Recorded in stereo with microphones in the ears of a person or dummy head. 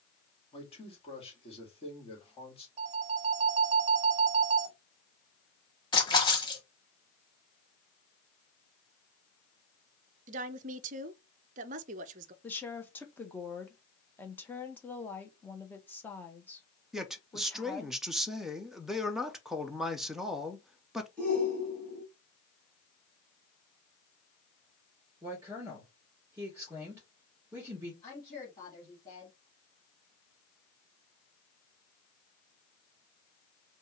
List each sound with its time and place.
0.5 s a man speaking: 35° left (ahead or behind), 1.9 m
2.8 s a phone ringing: 40° right (ahead or behind), 0.7 m
5.9 s a splash: 25° left (ahead or behind), 1.4 m
10.3 s a woman speaking: 45° right (ahead or behind), 0.5 m
12.4 s a woman speaking: 15° left (ahead or behind), 0.9 m
16.9 s a man speaking: 5° right (ahead or behind), 0.6 m
21.2 s a shout: 5° left (ahead or behind), 1.8 m
25.2 s a woman speaking: 15° right (ahead or behind), 2.5 m
28.0 s a woman speaking: 25° left (ahead or behind), 2.5 m